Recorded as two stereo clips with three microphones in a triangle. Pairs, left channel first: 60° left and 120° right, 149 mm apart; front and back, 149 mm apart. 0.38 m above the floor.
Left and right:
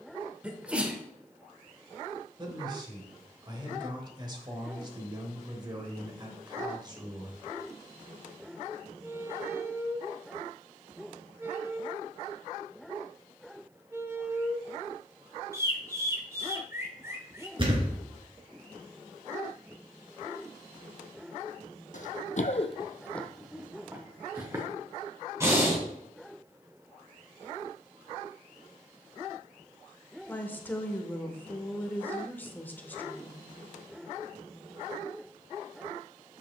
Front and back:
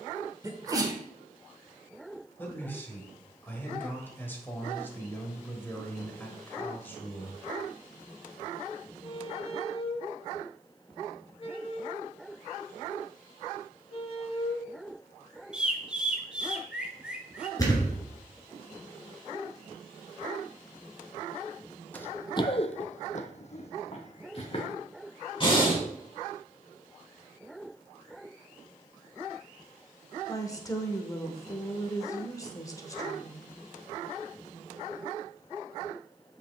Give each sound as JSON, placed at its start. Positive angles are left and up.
{"t": 0.4, "sound": "a sneeze", "azimuth_deg": 170, "distance_m": 1.0}
{"t": 2.4, "sound": "a man speaking", "azimuth_deg": -70, "distance_m": 1.3}
{"t": 9.0, "sound": "a squeak", "azimuth_deg": -45, "distance_m": 0.6}
{"t": 15.5, "sound": "a bird", "azimuth_deg": -115, "distance_m": 0.9}
{"t": 17.6, "sound": "a thud", "azimuth_deg": -65, "distance_m": 1.9}
{"t": 21.9, "sound": "running footsteps", "azimuth_deg": 80, "distance_m": 0.8}
{"t": 25.4, "sound": "breathing", "azimuth_deg": -50, "distance_m": 3.0}
{"t": 30.3, "sound": "a woman speaking", "azimuth_deg": 5, "distance_m": 0.8}